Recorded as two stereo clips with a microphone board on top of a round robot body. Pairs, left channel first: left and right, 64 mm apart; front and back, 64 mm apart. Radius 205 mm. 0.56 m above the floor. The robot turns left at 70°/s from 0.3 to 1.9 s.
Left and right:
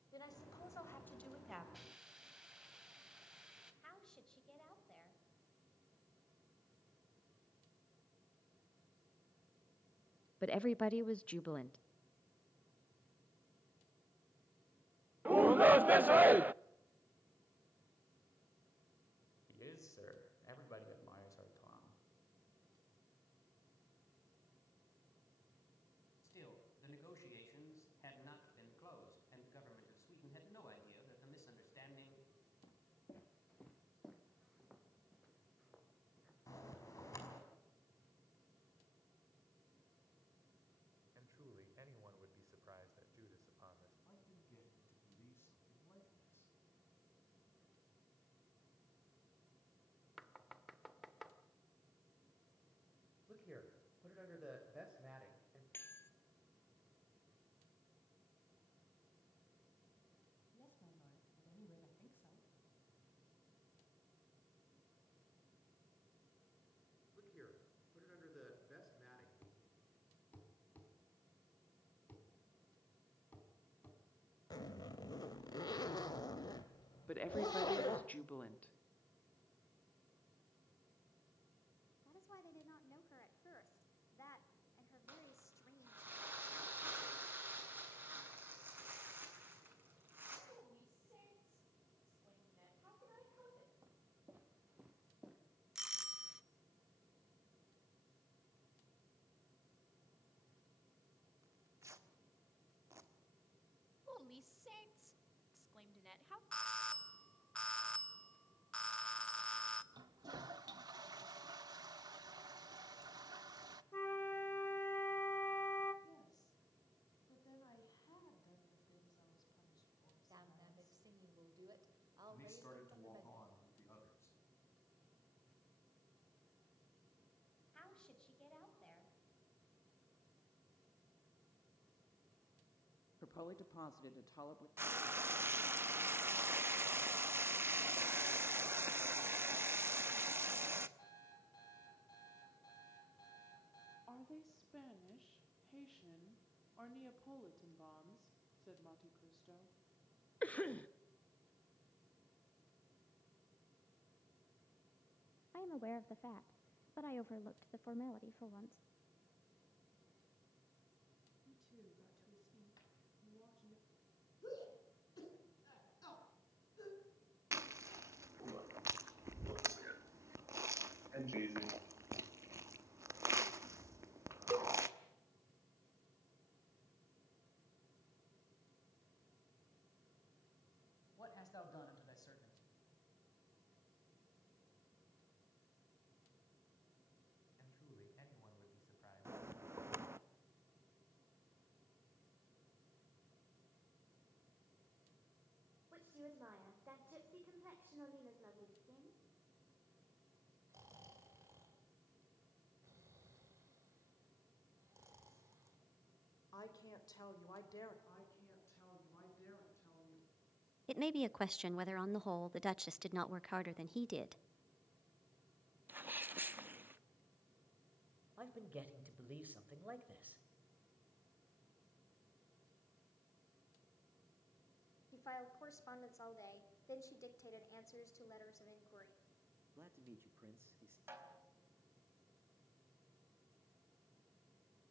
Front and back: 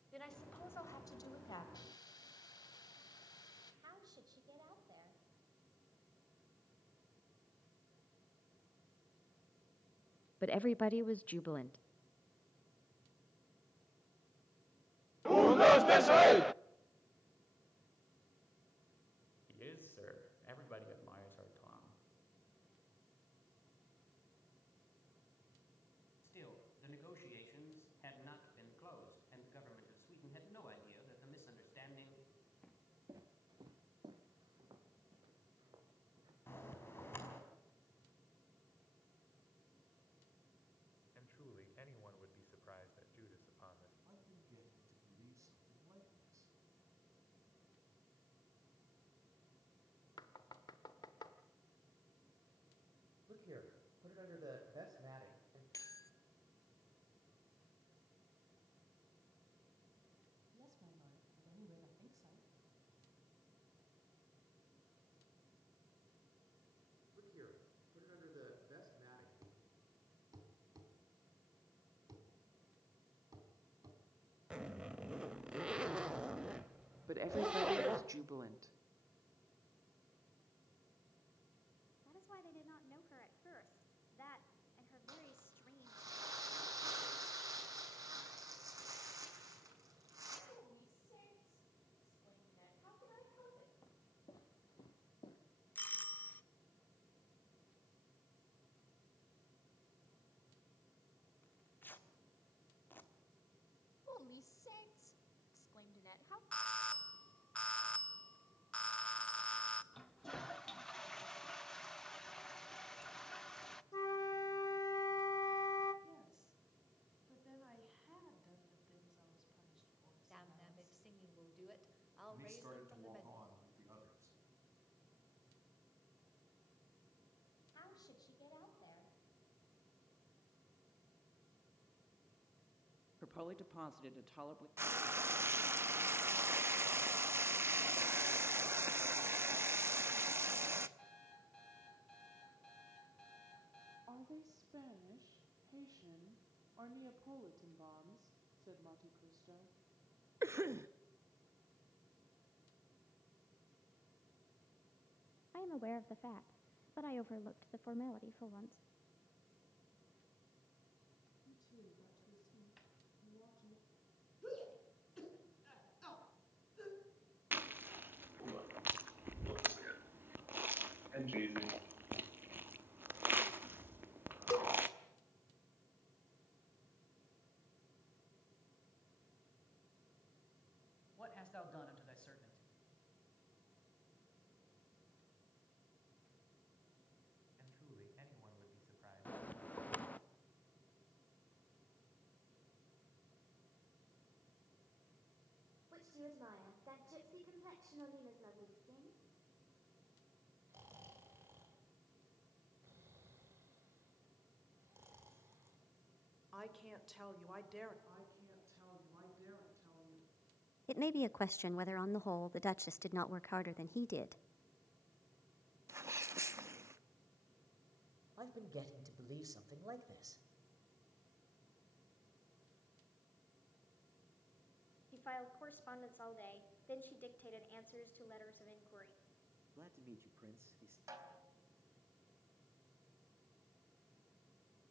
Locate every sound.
0.1 s a woman speaking: 85° left, 3.5 m; by 1.6 s 10° right, 3.5 m
1.7 s a hiss: straight ahead, 3 m; by 3.7 s 10° right, 3 m
3.8 s a woman speaking: 170° left, 3.5 m
10.4 s a woman speaking: 40° left, 0.7 m
15.2 s a shout: 95° right, 0.6 m
19.5 s a man speaking: 60° left, 3.5 m
26.2 s a man speaking: 50° left, 6.5 m
32.6 s footsteps: 75° left, 0.7 m; by 36.4 s 175° right, 4.5 m
36.5 s a bell: 55° left, 5 m
41.1 s a man speaking: 60° right, 3 m
44.0 s a man speaking: 140° left, 6 m
50.2 s knocking: straight ahead, 1.6 m
53.3 s a man speaking: 170° right, 4 m
55.7 s a bell: 35° left, 1.0 m
60.5 s a woman speaking: 150° left, 4 m
67.2 s a man speaking: straight behind, 8 m
69.4 s a thud: 150° left, 3.5 m
74.5 s a zipper: 105° left, 0.9 m
77.1 s a woman speaking: 155° left, 1.9 m
82.0 s a woman speaking: 55° left, 2.5 m
85.1 s crumpling: 150° right, 6.5 m
90.5 s a woman speaking: 35° right, 5 m
93.8 s footsteps: 45° right, 1.8 m; by 95.4 s straight ahead, 2 m
95.8 s a doorbell: 20° right, 1.1 m
101.4 s tearing paper: 55° right, 2 m
104.1 s a woman speaking: straight ahead, 2.0 m
106.5 s a doorbell: 40° left, 1.6 m
109.9 s a toilet flushing: 80° right, 0.6 m
113.9 s a flute: 30° left, 1.1 m
116.0 s a woman speaking: 100° left, 5 m
120.3 s a woman speaking: 90° right, 3 m
122.3 s a man speaking: 135° left, 6.5 m
127.7 s a woman speaking: 15° left, 5 m
133.2 s a woman speaking: 95° left, 1.2 m
134.8 s frying: 135° right, 1.2 m
141.0 s an alarm clock: 80° left, 9.5 m
144.1 s a woman speaking: 175° left, 2 m
150.4 s a cough: 150° left, 1.0 m
155.5 s a woman speaking: 50° left, 0.8 m
161.4 s a woman speaking: 10° right, 9 m
162.8 s a cupboard door: 90° left, 6.5 m
164.4 s a shout: 80° left, 8.5 m
167.5 s chewing: 125° right, 1.3 m
174.5 s a cowbell: 40° right, 1.2 m
181.2 s a man speaking: 75° left, 5 m
187.6 s a man speaking: 130° left, 5.5 m
189.2 s a bell: 60° right, 1.0 m
195.9 s a woman speaking: 145° right, 4 m
200.7 s snoring: 130° right, 3.5 m
206.5 s a woman speaking: 95° left, 3.5 m
208.1 s a woman speaking: 135° left, 9.5 m
210.9 s a woman speaking: 10° right, 0.7 m
215.9 s a sneeze: 145° right, 1.5 m
218.4 s a man speaking: 155° right, 3 m
225.1 s a woman speaking: 60° left, 3 m
229.8 s a man speaking: 135° right, 1.7 m
231.1 s a snare drum: 140° right, 4 m